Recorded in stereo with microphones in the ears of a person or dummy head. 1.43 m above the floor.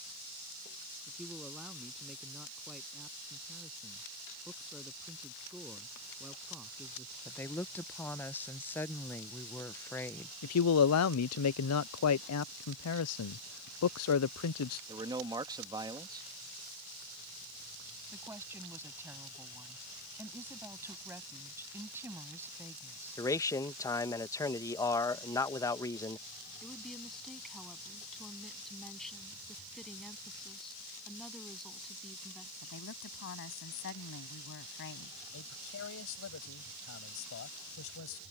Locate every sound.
1.1 s a man speaking: 5° right (ahead or behind)
7.2 s a woman speaking: 10° left (ahead or behind)
10.4 s a man speaking: 75° left (ahead or behind)
14.9 s a man speaking: 20° right (ahead or behind)
18.1 s a woman speaking: 15° right (ahead or behind)
23.2 s a man speaking: 20° left (ahead or behind)
26.6 s a woman speaking: centre (ahead or behind)
32.6 s a woman speaking: 65° left (ahead or behind)
35.3 s a man speaking: 65° left (ahead or behind)